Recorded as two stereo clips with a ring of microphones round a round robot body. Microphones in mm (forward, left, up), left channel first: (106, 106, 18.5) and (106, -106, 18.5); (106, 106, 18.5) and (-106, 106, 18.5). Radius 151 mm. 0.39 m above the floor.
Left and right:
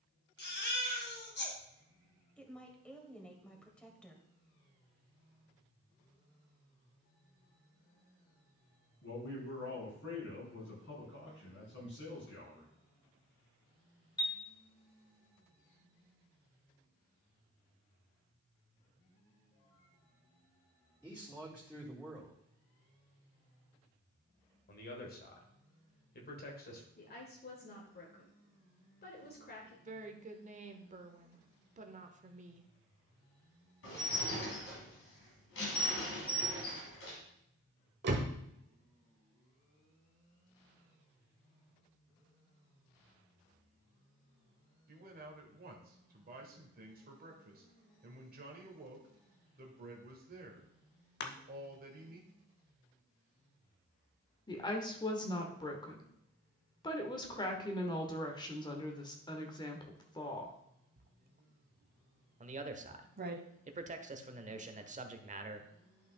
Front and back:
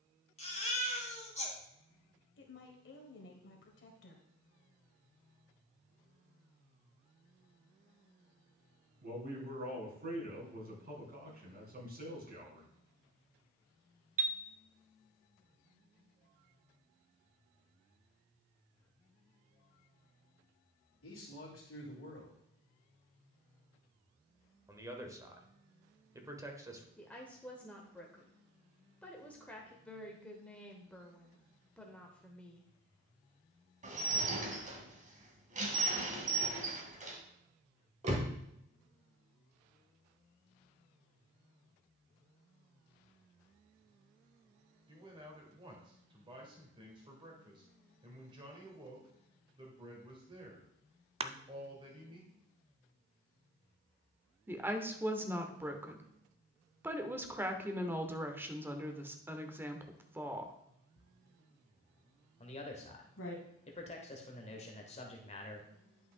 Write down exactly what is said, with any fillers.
It might alienate my protector. What we were all afraid of was a public auction at some sales gallery. He slugs through the world. On the other side, it protects us. The ice was not broken, but it was cracking. Very good name, Berwin, but not for me. He went out at once to buy some things for breakfast, and when Johnny awoke, the bread was there, and all that he needed. The ice was not broken, but it was cracking in all directions under this unexampled thaw. On the other side, right. It protects us from the notion that subject matter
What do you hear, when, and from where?
0.4 s a baby crying: 60° left, 2.5 m
2.4 s a woman speaking: 5° left, 2 m
9.0 s a man speaking: 140° left, 3.5 m
14.2 s a chime: 155° left, 0.5 m
21.0 s a man speaking: 5° right, 3 m
24.7 s a man speaking: 110° left, 1.7 m
27.0 s a woman speaking: 80° left, 1.3 m
29.9 s a woman speaking: 80° right, 0.9 m
33.8 s dishes clattering: 125° left, 2.5 m
38.0 s a door slam: 120° right, 1.1 m
44.9 s a man speaking: 120° right, 1.5 m
51.2 s crushing: 120° left, 0.7 m
54.5 s a woman speaking: 115° left, 1.0 m
61.0 s writing: 45° right, 1.1 m
62.4 s a man speaking: 50° right, 1.1 m